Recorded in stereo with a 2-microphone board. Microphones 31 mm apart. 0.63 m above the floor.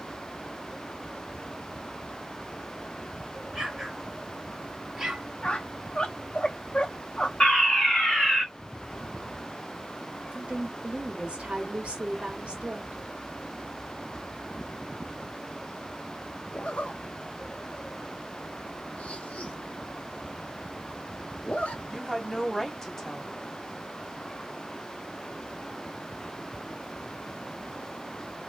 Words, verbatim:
Something blue is tied loosely about his throat. You had no right to tell.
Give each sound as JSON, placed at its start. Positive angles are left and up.
{"t": 3.5, "sound": "an explosion", "side_deg": -10, "distance_m": 1.3}
{"t": 5.4, "sound": "a squeak", "side_deg": 30, "distance_m": 0.6}
{"t": 7.4, "sound": "a fire alarm", "side_deg": 25, "distance_m": 2.5}
{"t": 10.3, "sound": "a woman speaking", "side_deg": -40, "distance_m": 1.4}
{"t": 16.5, "sound": "a zipper", "side_deg": 50, "distance_m": 0.8}
{"t": 21.9, "sound": "a woman speaking", "side_deg": 20, "distance_m": 3.0}